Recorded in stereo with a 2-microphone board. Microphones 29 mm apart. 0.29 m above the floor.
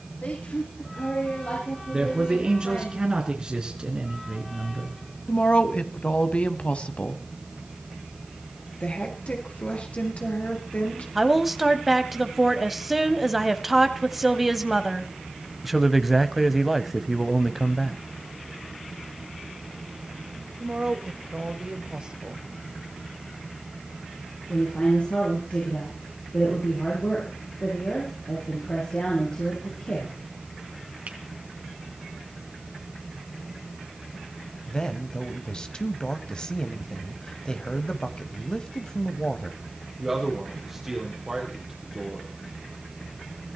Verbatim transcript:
Therefore the angels cannot exist in any great number. Tomorrow it would all be impossible. The hectic flushed into her thin... I will start back to the fort as soon as I have talked with Sylvia's mother. He shall live exactly as he likes if he will only come back. Tomorrow it would all be impossible. When you find this hole, dig it out. But it will be hard work, for the earth has been pressed down into it with care. Then, though it was too dark to see anything, they heard the bucket lifted from the water. The other woman stealing quietly to the door.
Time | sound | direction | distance
0.2 | a woman speaking | 80° left | 5.5 m
1.9 | a man speaking | 30° right (ahead or behind) | 4.5 m
5.3 | a woman speaking | 45° left (ahead or behind) | 1.9 m
8.8 | a woman speaking | 50° left (ahead or behind) | 6 m
11.2 | a woman speaking | 5° right (ahead or behind) | 1.8 m
15.6 | a man speaking | 5° right (ahead or behind) | 1.3 m
20.6 | a woman speaking | 35° right (ahead or behind) | 1.5 m
24.5 | a woman speaking | 45° left (ahead or behind) | 7 m
31.1 | a finger snap | 60° right (ahead or behind) | 3 m
34.7 | a man speaking | 30° left (ahead or behind) | 1.8 m
40.0 | a man speaking | 10° right (ahead or behind) | 7 m